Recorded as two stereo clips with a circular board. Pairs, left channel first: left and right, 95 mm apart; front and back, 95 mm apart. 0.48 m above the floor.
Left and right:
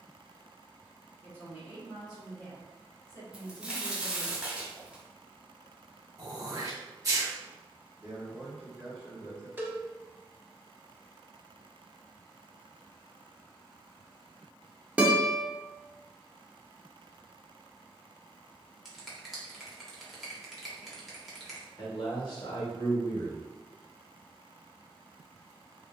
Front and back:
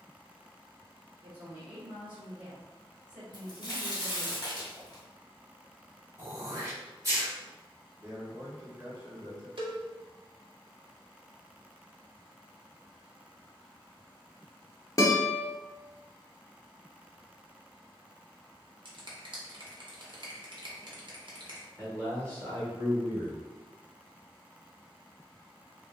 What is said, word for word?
It's only eight miles from here, said Vincent. They are going to capture the At last I grew weary.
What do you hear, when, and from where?
1.2 s a woman speaking: 130° right, 1.2 m; by 4.3 s 95° left, 1.6 m
3.3 s a crack: 10° right, 1.3 m
6.2 s throat clearing: 135° right, 1.6 m
8.0 s a man speaking: 165° right, 1.3 m
9.6 s a cowbell: 155° right, 0.6 m
15.0 s a guitar: 25° right, 0.6 m
18.9 s a finger snap: 175° right, 0.9 m
21.8 s a man speaking: 70° left, 1.2 m